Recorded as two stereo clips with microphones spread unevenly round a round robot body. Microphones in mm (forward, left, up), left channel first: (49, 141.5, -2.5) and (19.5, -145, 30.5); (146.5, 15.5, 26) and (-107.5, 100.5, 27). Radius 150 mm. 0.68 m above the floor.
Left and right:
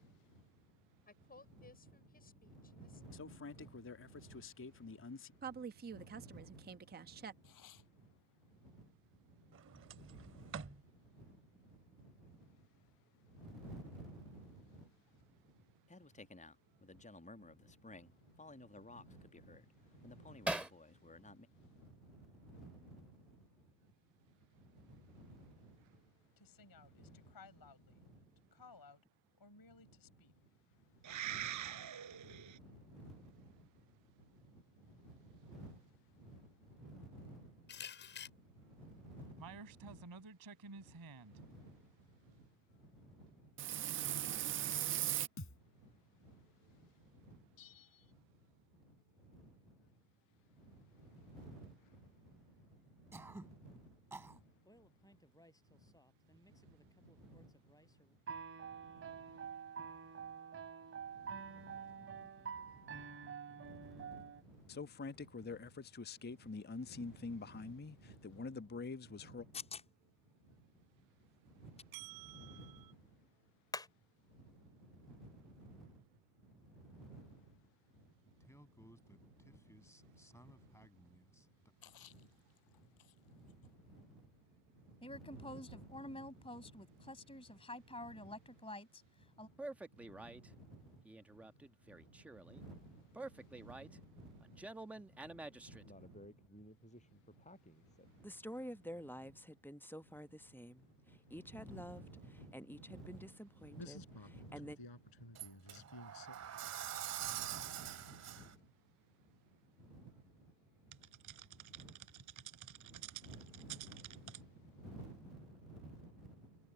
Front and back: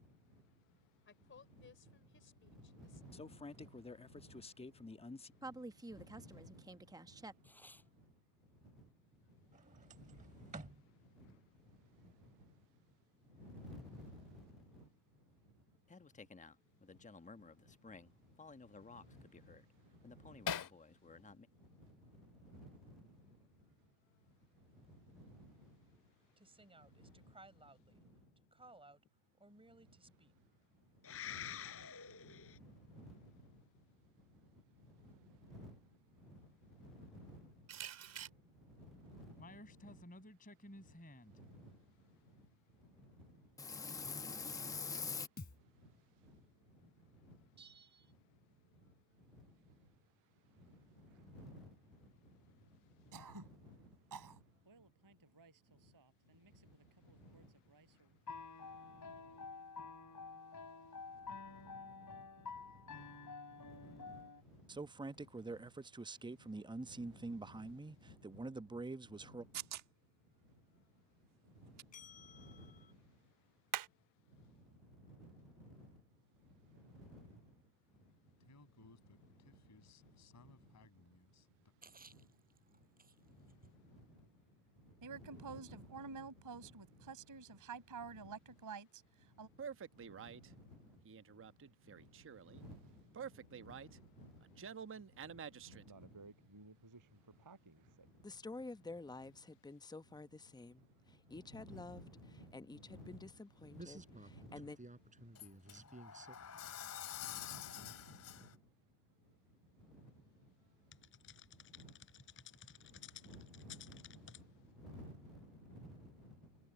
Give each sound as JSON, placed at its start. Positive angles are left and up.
{"t": 1.1, "sound": "a woman speaking", "azimuth_deg": 25}
{"t": 3.1, "sound": "a man speaking", "azimuth_deg": 50}
{"t": 5.4, "sound": "a woman speaking", "azimuth_deg": -135}
{"t": 7.4, "sound": "tearing paper", "azimuth_deg": 65}
{"t": 9.5, "sound": "a sliding door", "azimuth_deg": -135}
{"t": 15.9, "sound": "a man speaking", "azimuth_deg": 35}
{"t": 20.5, "sound": "hammering", "azimuth_deg": -10}
{"t": 26.4, "sound": "a woman speaking", "azimuth_deg": 90}
{"t": 31.0, "sound": "a scream", "azimuth_deg": -70}
{"t": 37.7, "sound": "a camera shutter", "azimuth_deg": 140}
{"t": 39.4, "sound": "a man speaking", "azimuth_deg": -85}
{"t": 43.6, "sound": "frying", "azimuth_deg": -85}
{"t": 45.4, "sound": "a thud", "azimuth_deg": 35}
{"t": 47.6, "sound": "a bell", "azimuth_deg": 110}
{"t": 53.1, "sound": "throat clearing", "azimuth_deg": 180}
{"t": 54.6, "sound": "a man speaking", "azimuth_deg": 165}
{"t": 58.3, "sound": "a piano", "azimuth_deg": -50}
{"t": 64.7, "sound": "a man speaking", "azimuth_deg": 95}
{"t": 69.5, "sound": "tearing paper", "azimuth_deg": 150}
{"t": 71.9, "sound": "a bell", "azimuth_deg": -85}
{"t": 73.7, "sound": "hammering", "azimuth_deg": 165}
{"t": 78.3, "sound": "a man speaking", "azimuth_deg": 5}
{"t": 81.8, "sound": "a splash", "azimuth_deg": 105}
{"t": 85.0, "sound": "a woman speaking", "azimuth_deg": 160}
{"t": 89.6, "sound": "a man speaking", "azimuth_deg": 175}
{"t": 95.8, "sound": "a man speaking", "azimuth_deg": 155}
{"t": 98.2, "sound": "a woman speaking", "azimuth_deg": 30}
{"t": 103.8, "sound": "a man speaking", "azimuth_deg": 100}
{"t": 105.3, "sound": "a sliding door", "azimuth_deg": -60}
{"t": 110.9, "sound": "typing on a keyboard", "azimuth_deg": -75}